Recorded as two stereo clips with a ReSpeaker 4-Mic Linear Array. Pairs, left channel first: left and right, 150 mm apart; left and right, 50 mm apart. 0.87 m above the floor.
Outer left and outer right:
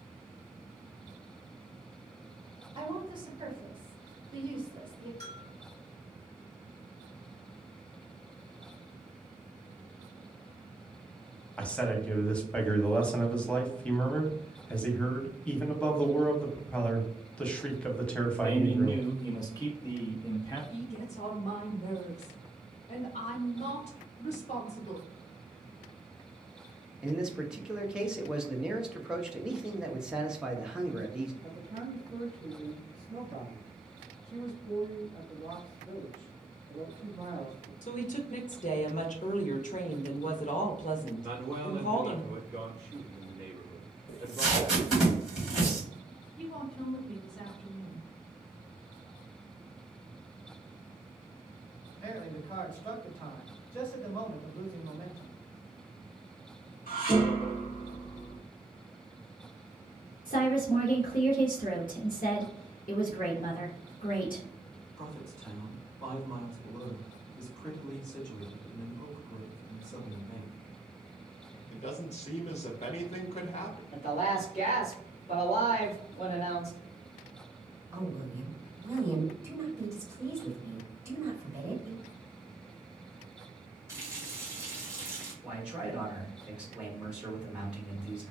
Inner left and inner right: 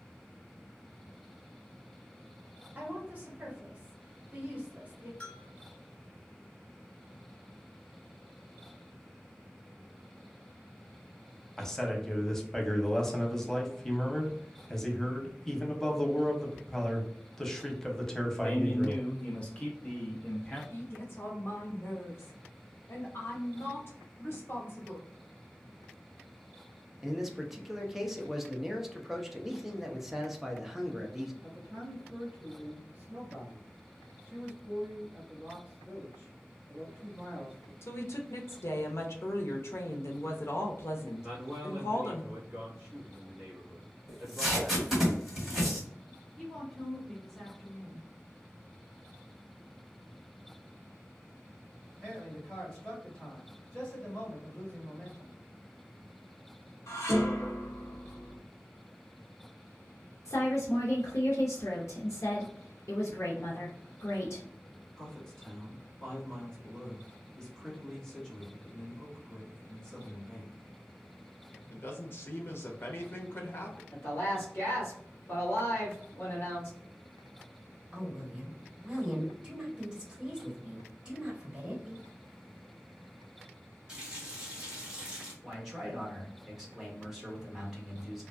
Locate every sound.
2.8 s a woman speaking: 30° right (ahead or behind), 0.9 m
5.2 s a bell: 25° left (ahead or behind), 1.9 m
11.6 s a man speaking: 5° left (ahead or behind), 0.6 m
18.4 s a man speaking: 25° left (ahead or behind), 1.0 m
20.7 s a woman speaking: 50° left (ahead or behind), 1.2 m
27.0 s a man speaking: 5° right (ahead or behind), 0.5 m
31.4 s a man speaking: 30° right (ahead or behind), 1.2 m
37.8 s a woman speaking: 55° left (ahead or behind), 0.6 m
41.2 s a man speaking: 25° right (ahead or behind), 1.2 m
44.1 s tape being pulled: centre (ahead or behind), 1.6 m
46.4 s a woman speaking: 5° left (ahead or behind), 1.0 m
52.0 s a man speaking: 15° left (ahead or behind), 1.7 m
56.9 s dishes clattering: 65° left (ahead or behind), 0.8 m
60.2 s a woman speaking: 65° left (ahead or behind), 0.7 m
65.0 s a man speaking: 10° left (ahead or behind), 1.6 m
71.7 s a man speaking: 45° left (ahead or behind), 0.8 m
73.9 s a woman speaking: 45° left (ahead or behind), 1.1 m
77.9 s a woman speaking: 20° right (ahead or behind), 1.4 m
83.9 s a running tap: 20° right (ahead or behind), 1.1 m
85.4 s a man speaking: 5° right (ahead or behind), 1.3 m